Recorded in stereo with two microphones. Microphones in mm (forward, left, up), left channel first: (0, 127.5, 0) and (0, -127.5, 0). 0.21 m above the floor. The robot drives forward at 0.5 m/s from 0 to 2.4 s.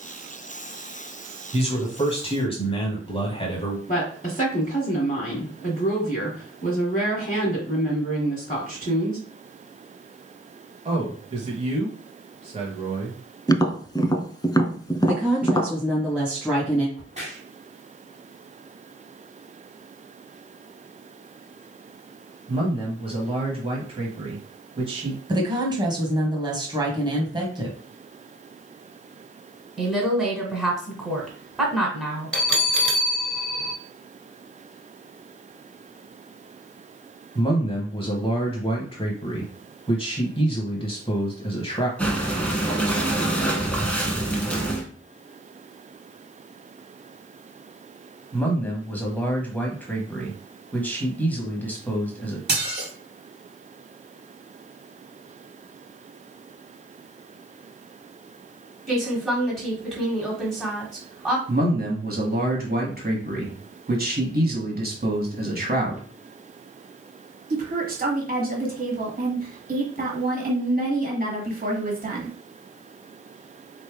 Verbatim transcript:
These were the first tears Man of Blood had ever... But a second cousin of mine, a drovier, was a rare hand at remembering the Scotch tunes. Oh, is it you? Said Roy. The contrast was nonetheless striking in... Among them was a large white drapery, which she... But the contrast was nonetheless striking and effective. A little later, perhaps in court, but not now. Among them was a large white drapery, which she easily disposed as a shrapnel. Among them was a large white drapery, which she easily disposed as a... Jason flung the teeth between the open sods. Off Among them was a large white drapery, which she easily disposed as a shroud. He perched on the edge of the table and ate that one and many another before he was done.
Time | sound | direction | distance
1.5 | a man speaking | 25° left (ahead or behind) | 1.1 m
3.9 | a woman speaking | 30° left (ahead or behind) | 1.7 m
10.8 | a man speaking | 25° right (ahead or behind) | 1.2 m
13.5 | tapping | 15° left (ahead or behind) | 0.7 m
15.0 | a woman speaking | 5° right (ahead or behind) | 1.7 m
17.0 | a crack | 25° right (ahead or behind) | 2.0 m
22.5 | a man speaking | 20° right (ahead or behind) | 1.5 m
25.3 | a woman speaking | 15° right (ahead or behind) | 1.5 m
29.8 | a woman speaking | centre (ahead or behind) | 1.4 m
32.3 | a bell | 5° left (ahead or behind) | 1.0 m
37.4 | a man speaking | 20° left (ahead or behind) | 1.0 m
42.0 | breathing | 5° left (ahead or behind) | 1.2 m
48.3 | a man speaking | 5° left (ahead or behind) | 1.2 m
52.5 | dishes clattering | 40° right (ahead or behind) | 1.7 m
58.9 | a woman speaking | centre (ahead or behind) | 1.7 m
61.5 | a man speaking | 40° right (ahead or behind) | 1.2 m
67.5 | a woman speaking | 35° right (ahead or behind) | 1.4 m